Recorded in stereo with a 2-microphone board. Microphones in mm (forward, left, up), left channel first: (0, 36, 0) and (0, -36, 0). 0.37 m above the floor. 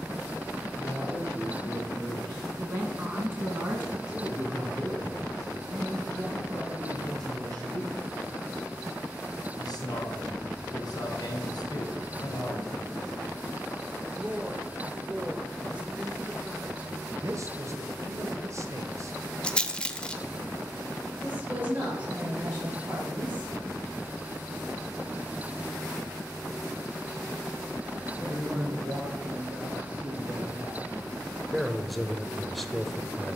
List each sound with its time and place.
0.7 s a man speaking: 10° left (ahead or behind), 2 m; by 2.5 s 15° left (ahead or behind), 3.5 m
2.6 s a woman speaking: 25° right (ahead or behind), 3.5 m
4.1 s a man speaking: 55° right (ahead or behind), 5.5 m
9.6 s a man speaking: 60° left (ahead or behind), 3 m
14.1 s a woman speaking: 20° right (ahead or behind), 1.0 m
17.2 s a man speaking: 45° right (ahead or behind), 1.3 m
19.4 s a rattle: 10° left (ahead or behind), 0.7 m
21.2 s a woman speaking: 25° right (ahead or behind), 6 m
28.2 s a man speaking: 20° right (ahead or behind), 6 m
31.5 s a man speaking: centre (ahead or behind), 1.0 m